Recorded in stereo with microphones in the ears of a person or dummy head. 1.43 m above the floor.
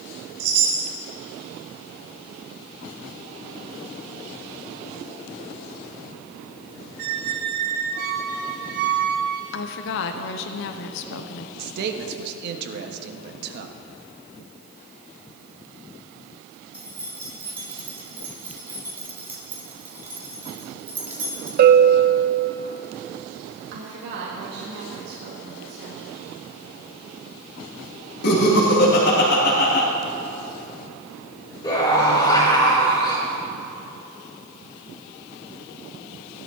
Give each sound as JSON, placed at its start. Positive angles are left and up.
{"t": 0.4, "sound": "a chime", "side_deg": -75, "distance_m": 3.5}
{"t": 7.0, "sound": "a squeak", "side_deg": -55, "distance_m": 0.7}
{"t": 9.5, "sound": "a woman speaking", "side_deg": 60, "distance_m": 0.5}
{"t": 11.6, "sound": "a man speaking", "side_deg": -55, "distance_m": 1.2}
{"t": 16.7, "sound": "keys jangling", "side_deg": -5, "distance_m": 2.5}
{"t": 21.6, "sound": "a bell", "side_deg": -50, "distance_m": 0.5}
{"t": 23.7, "sound": "a woman speaking", "side_deg": -65, "distance_m": 1.8}
{"t": 28.2, "sound": "laughter", "side_deg": 50, "distance_m": 2.0}
{"t": 31.6, "sound": "a scream", "side_deg": 20, "distance_m": 3.5}